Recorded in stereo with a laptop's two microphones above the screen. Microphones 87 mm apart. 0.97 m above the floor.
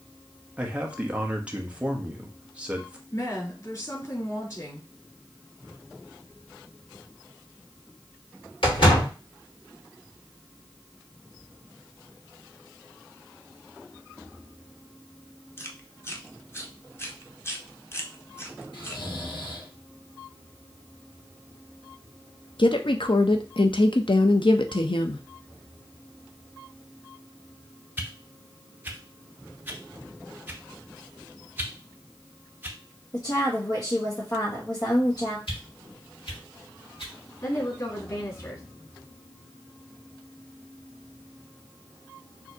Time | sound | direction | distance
0.6 | a man speaking | 10° right (ahead or behind) | 0.8 m
3.1 | a woman speaking | 45° left (ahead or behind) | 3 m
8.6 | a door slam | 80° left | 1.9 m
15.6 | chewing | 30° left (ahead or behind) | 0.9 m
18.7 | snoring | 65° left (ahead or behind) | 3.5 m
22.6 | a woman speaking | 70° left (ahead or behind) | 0.5 m
28.0 | a whoosh | 20° right (ahead or behind) | 0.8 m
33.1 | a woman speaking | 55° left (ahead or behind) | 1.2 m
35.5 | a whoosh | 80° left | 2.0 m
37.4 | a woman speaking | 45° left (ahead or behind) | 3 m